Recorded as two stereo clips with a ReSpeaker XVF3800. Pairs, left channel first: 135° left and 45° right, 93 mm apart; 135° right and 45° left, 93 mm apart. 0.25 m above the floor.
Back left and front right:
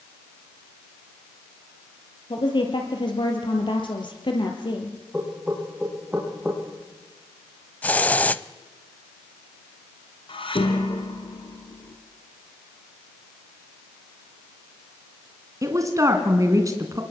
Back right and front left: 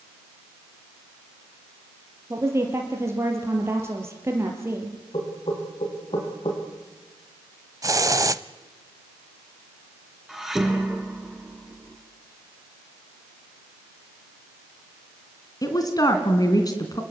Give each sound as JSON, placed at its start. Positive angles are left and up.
{"t": 2.3, "sound": "a woman speaking", "azimuth_deg": 105, "distance_m": 5.0}
{"t": 5.1, "sound": "knocking", "azimuth_deg": -120, "distance_m": 6.0}
{"t": 7.8, "sound": "a hiss", "azimuth_deg": 70, "distance_m": 0.7}
{"t": 10.3, "sound": "dishes clattering", "azimuth_deg": 130, "distance_m": 3.0}
{"t": 15.6, "sound": "a woman speaking", "azimuth_deg": -95, "distance_m": 3.0}